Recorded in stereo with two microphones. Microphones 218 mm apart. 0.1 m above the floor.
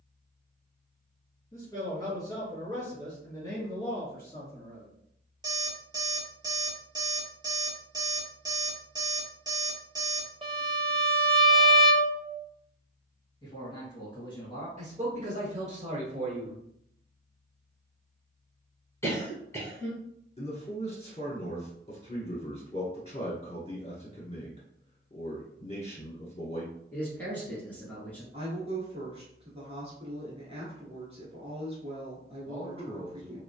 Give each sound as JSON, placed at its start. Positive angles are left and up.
{"t": 1.5, "sound": "a man speaking", "side_deg": 15, "distance_m": 1.5}
{"t": 5.4, "sound": "an alarm clock", "side_deg": -20, "distance_m": 1.1}
{"t": 10.4, "sound": "a violin", "side_deg": -25, "distance_m": 0.6}
{"t": 13.4, "sound": "a man speaking", "side_deg": 20, "distance_m": 1.6}
{"t": 14.8, "sound": "a man speaking", "side_deg": -35, "distance_m": 1.2}
{"t": 19.0, "sound": "a cough", "side_deg": 15, "distance_m": 1.2}
{"t": 20.4, "sound": "a man speaking", "side_deg": 30, "distance_m": 1.4}
{"t": 26.9, "sound": "a man speaking", "side_deg": 5, "distance_m": 1.1}
{"t": 28.3, "sound": "a woman speaking", "side_deg": -25, "distance_m": 1.1}
{"t": 32.5, "sound": "a man speaking", "side_deg": 30, "distance_m": 1.3}